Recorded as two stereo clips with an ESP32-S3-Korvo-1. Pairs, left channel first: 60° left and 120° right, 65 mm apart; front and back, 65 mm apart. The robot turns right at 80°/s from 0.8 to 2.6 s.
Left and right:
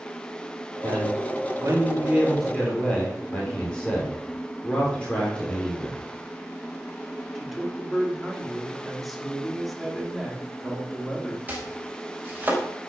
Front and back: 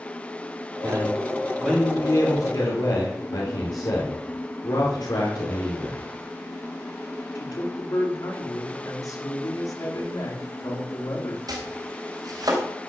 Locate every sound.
0.8 s a man speaking: 155° right, 4 m; by 6.0 s 15° right, 4 m
7.3 s a man speaking: 30° right, 3.5 m
11.5 s chopping: straight behind, 3.5 m